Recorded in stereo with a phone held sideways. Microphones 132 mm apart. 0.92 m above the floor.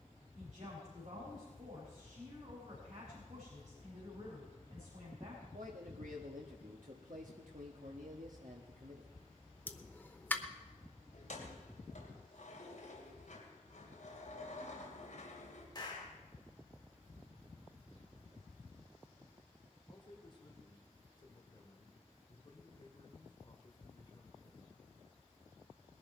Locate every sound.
0.3 s a woman speaking: 55° right (ahead or behind), 4.5 m
5.5 s a man speaking: 75° right (ahead or behind), 1.3 m
9.7 s a pop: 15° left (ahead or behind), 0.9 m
11.1 s keys jangling: 65° left (ahead or behind), 2.5 m
15.8 s a clap: 30° left (ahead or behind), 3.5 m
19.9 s a man speaking: 35° left (ahead or behind), 3 m